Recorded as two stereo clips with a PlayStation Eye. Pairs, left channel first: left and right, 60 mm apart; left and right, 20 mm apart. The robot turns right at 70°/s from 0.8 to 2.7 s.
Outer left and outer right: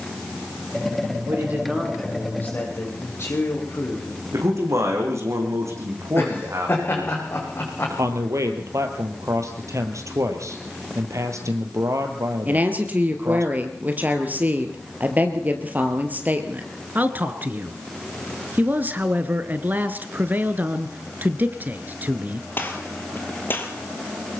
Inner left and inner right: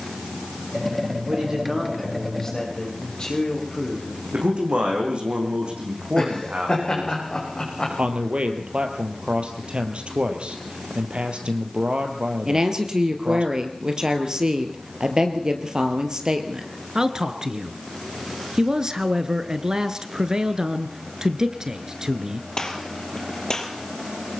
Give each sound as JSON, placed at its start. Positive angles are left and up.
{"t": 1.2, "sound": "a man speaking", "azimuth_deg": -55, "distance_m": 9.5}
{"t": 4.3, "sound": "a man speaking", "side_deg": -55, "distance_m": 6.0}
{"t": 6.2, "sound": "laughter", "side_deg": 40, "distance_m": 8.0}
{"t": 8.0, "sound": "a man speaking", "side_deg": -60, "distance_m": 3.0}
{"t": 12.4, "sound": "a woman speaking", "side_deg": -30, "distance_m": 2.5}
{"t": 16.9, "sound": "a man speaking", "side_deg": -30, "distance_m": 1.4}
{"t": 22.6, "sound": "a gunshot", "side_deg": 35, "distance_m": 2.5}